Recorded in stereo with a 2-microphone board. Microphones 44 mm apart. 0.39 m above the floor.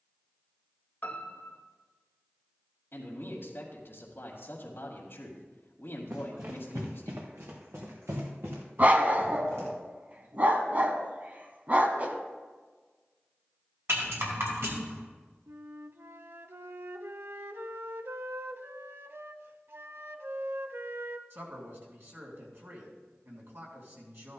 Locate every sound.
1.0 s a piano: 45° left (ahead or behind), 1.5 m
2.9 s a man speaking: 60° left (ahead or behind), 2 m
6.1 s running footsteps: 50° right (ahead or behind), 1.8 m; by 9.7 s 85° right, 5 m
8.8 s a dog barking: 40° right (ahead or behind), 1.1 m
12.0 s a whoosh: 40° right (ahead or behind), 1.0 m
13.9 s a rattle: 70° right (ahead or behind), 3.5 m
15.5 s a flute: 65° right (ahead or behind), 0.5 m
21.3 s a man speaking: 60° right (ahead or behind), 3.5 m